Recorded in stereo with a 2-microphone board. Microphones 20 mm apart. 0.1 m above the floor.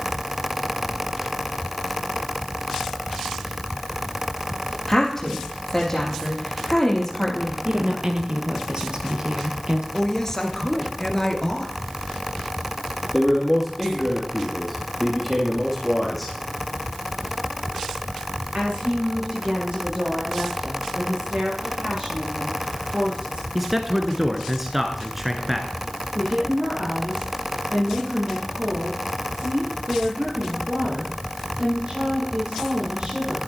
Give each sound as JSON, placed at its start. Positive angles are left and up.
{"t": 4.9, "sound": "a woman speaking", "side_deg": 20, "distance_m": 4.0}
{"t": 7.7, "sound": "a woman speaking", "side_deg": -45, "distance_m": 2.0}
{"t": 9.9, "sound": "a woman speaking", "side_deg": 20, "distance_m": 1.5}
{"t": 13.1, "sound": "a man speaking", "side_deg": -5, "distance_m": 3.0}
{"t": 18.5, "sound": "a woman speaking", "side_deg": -65, "distance_m": 7.5}
{"t": 23.6, "sound": "a man speaking", "side_deg": -15, "distance_m": 1.1}
{"t": 26.1, "sound": "a woman speaking", "side_deg": -65, "distance_m": 5.0}